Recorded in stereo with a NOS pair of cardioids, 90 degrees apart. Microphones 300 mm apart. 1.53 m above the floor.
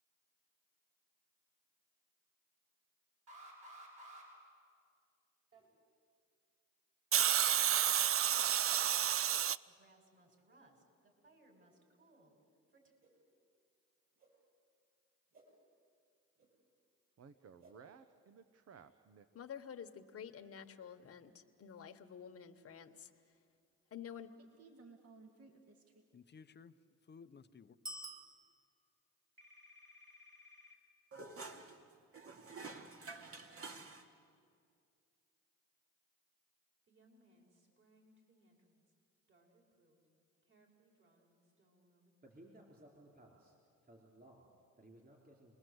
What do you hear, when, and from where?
3.3 s an alarm: 55° right, 8.5 m
5.5 s a drawer: 50° right, 5.5 m
7.1 s a hiss: 50° right, 0.5 m
9.7 s a woman speaking: 40° right, 6 m
13.0 s a whoosh: 45° right, 8 m
17.2 s a man speaking: 55° right, 0.9 m
19.4 s a woman speaking: 50° left, 1.4 m
24.4 s a woman speaking: 55° right, 2.5 m
26.1 s a man speaking: 35° left, 0.9 m
27.9 s a bicycle bell: 30° right, 3 m
29.4 s a phone ringing: 40° right, 5.5 m
31.1 s dishes clattering: 50° right, 2 m
36.9 s a woman speaking: 40° right, 5 m
42.2 s a man speaking: 30° right, 4.5 m